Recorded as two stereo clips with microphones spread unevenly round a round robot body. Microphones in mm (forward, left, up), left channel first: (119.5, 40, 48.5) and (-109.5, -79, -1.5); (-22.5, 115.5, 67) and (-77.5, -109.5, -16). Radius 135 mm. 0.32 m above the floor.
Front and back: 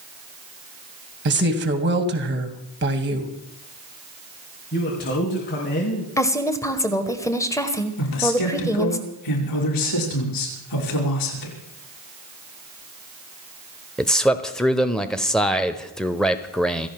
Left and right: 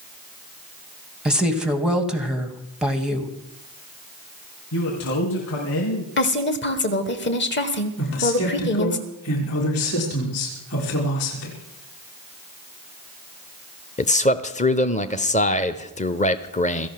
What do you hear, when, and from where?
1.2 s a woman speaking: 175° right, 2.5 m
4.7 s a man speaking: 80° left, 4 m
6.2 s a woman speaking: 115° left, 1.6 m
8.0 s a man speaking: 35° left, 6.5 m
14.0 s a man speaking: 140° left, 1.0 m